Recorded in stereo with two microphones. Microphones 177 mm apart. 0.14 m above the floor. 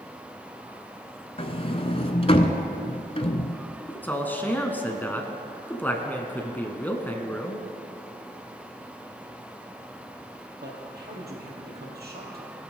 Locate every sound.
1.4 s a sliding door: 35° left (ahead or behind), 0.8 m
3.9 s a man speaking: 10° left (ahead or behind), 1.3 m
10.6 s a man speaking: 65° right (ahead or behind), 3 m